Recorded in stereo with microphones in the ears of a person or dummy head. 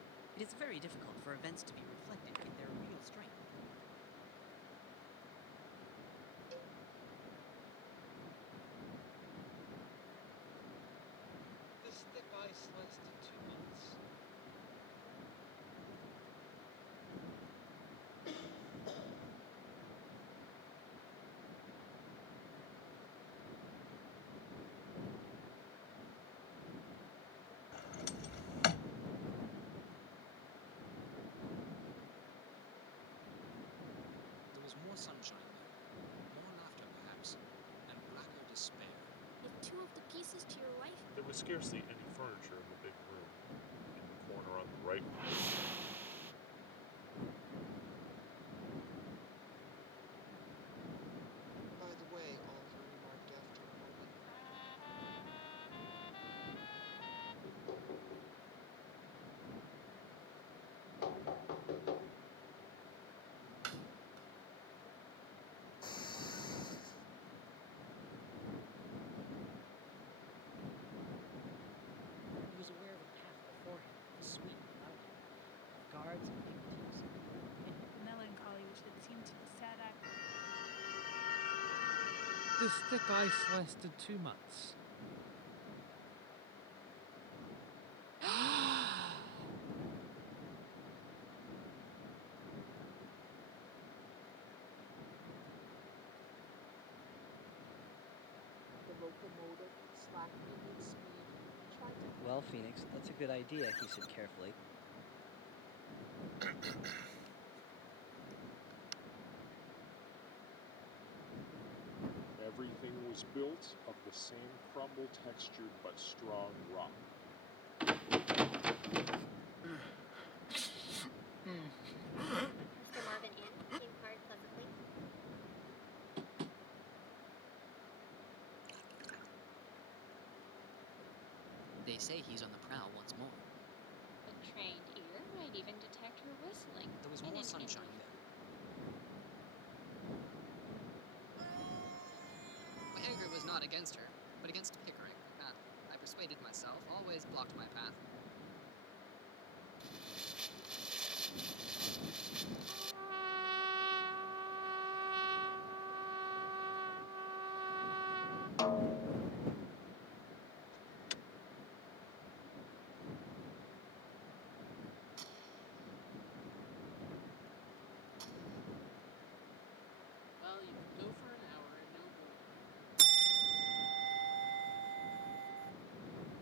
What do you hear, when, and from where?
0.4 s a man speaking: 50° left (ahead or behind); by 3.4 s 55° left (ahead or behind)
2.4 s a splash: 30° right (ahead or behind)
6.5 s a cowbell: 40° right (ahead or behind)
11.8 s a man speaking: 60° left (ahead or behind)
18.2 s a cough: 60° left (ahead or behind)
27.7 s a sliding door: 50° left (ahead or behind)
34.5 s a man speaking: 70° right (ahead or behind)
39.4 s a woman speaking: 60° right (ahead or behind)
41.1 s a man speaking: 40° left (ahead or behind)
45.1 s a whoosh: 10° right (ahead or behind)
51.8 s a woman speaking: 25° right (ahead or behind)
54.3 s a trumpet: 30° left (ahead or behind)
57.4 s knocking: 55° left (ahead or behind)
63.6 s a door slam: 80° right
65.8 s breaking glass: 20° left (ahead or behind)
72.5 s a man speaking: 10° right (ahead or behind)
78.0 s a woman speaking: 50° left (ahead or behind)
80.0 s a car horn: 45° left (ahead or behind)
82.6 s a man speaking: 45° right (ahead or behind)
88.2 s a gasp: 50° right (ahead or behind)
98.9 s a woman speaking: 25° right (ahead or behind)
102.2 s a man speaking: 40° left (ahead or behind)
103.5 s a ringtone: 30° left (ahead or behind)
106.4 s throat clearing: 60° right (ahead or behind)
112.4 s a man speaking: 20° left (ahead or behind)
117.8 s a rattle: 10° right (ahead or behind)
119.6 s crying: centre (ahead or behind)
122.8 s a woman speaking: 15° left (ahead or behind)
126.2 s tapping: 25° right (ahead or behind)
128.7 s dripping: 55° right (ahead or behind)
131.9 s a man speaking: 75° right (ahead or behind)
134.3 s a woman speaking: 30° left (ahead or behind)
137.0 s a man speaking: 80° left
141.4 s a scream: 65° right (ahead or behind)
142.9 s a man speaking: 90° right
149.8 s tearing paper: centre (ahead or behind)
152.7 s a trumpet: 20° right (ahead or behind)
158.6 s a snare drum: 15° left (ahead or behind)
160.7 s an alarm: 80° left
165.2 s a gunshot: 85° right
170.4 s a woman speaking: 85° left
173.0 s a bell: 65° right (ahead or behind)